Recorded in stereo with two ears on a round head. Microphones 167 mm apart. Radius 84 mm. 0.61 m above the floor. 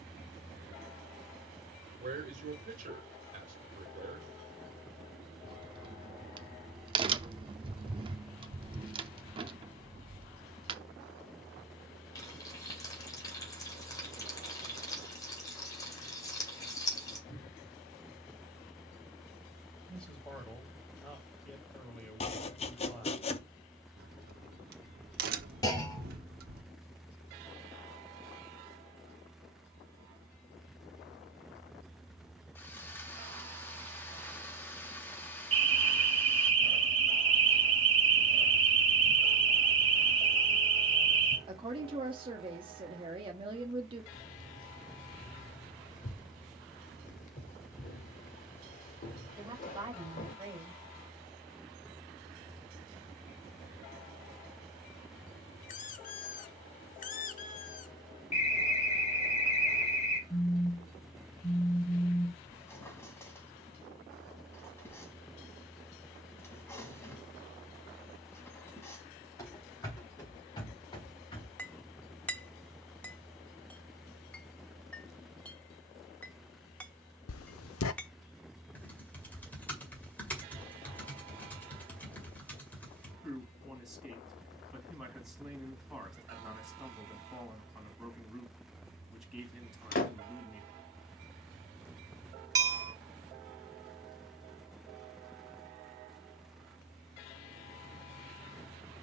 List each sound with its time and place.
2.0 s a man speaking: 45° right (ahead or behind), 2 m
5.5 s a crack: 25° right (ahead or behind), 0.7 m
12.2 s frying: 20° left (ahead or behind), 3 m
17.3 s a cupboard door: 35° left (ahead or behind), 1.7 m
19.9 s a man speaking: 5° left (ahead or behind), 3 m
22.2 s chopping: 35° left (ahead or behind), 0.7 m
24.0 s a crack: 55° right (ahead or behind), 1.3 m
25.6 s a clunk: 20° left (ahead or behind), 2.5 m
32.5 s sawing: 10° left (ahead or behind), 0.9 m
35.5 s an alarm: 30° right (ahead or behind), 2 m
41.5 s a woman speaking: 25° right (ahead or behind), 1.0 m
44.1 s keys jangling: 45° left (ahead or behind), 1.5 m
49.4 s a woman speaking: 20° right (ahead or behind), 3 m
55.7 s a squeak: 45° left (ahead or behind), 0.7 m
58.3 s an alarm: 40° left (ahead or behind), 1.7 m
60.3 s a phone buzzing: centre (ahead or behind), 1.3 m
62.4 s a squeak: 15° left (ahead or behind), 1.8 m
69.4 s running footsteps: 20° left (ahead or behind), 3 m; by 71.5 s 25° left (ahead or behind), 4 m
71.6 s a clink: 5° left (ahead or behind), 0.8 m
77.3 s writing: 90° left, 0.5 m
78.8 s typing on a keyboard: 10° left (ahead or behind), 2 m
83.2 s a man speaking: centre (ahead or behind), 3.5 m
89.9 s a door slam: 50° left (ahead or behind), 1.1 m
92.5 s a bell: 20° right (ahead or behind), 0.8 m